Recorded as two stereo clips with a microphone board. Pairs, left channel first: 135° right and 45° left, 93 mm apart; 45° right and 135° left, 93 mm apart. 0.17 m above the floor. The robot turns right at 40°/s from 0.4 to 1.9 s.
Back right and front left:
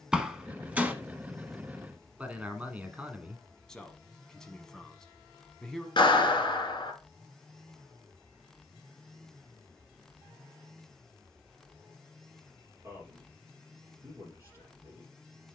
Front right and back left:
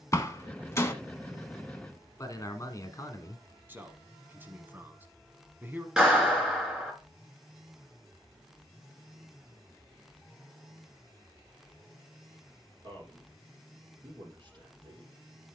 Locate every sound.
0.1 s a door slam: 30° right, 0.9 m; by 0.9 s 10° right, 0.9 m
2.2 s a man speaking: 20° right, 1.3 m
3.7 s a man speaking: 155° left, 1.1 m
6.0 s a clap: 145° right, 2.5 m
12.8 s a man speaking: 105° left, 6 m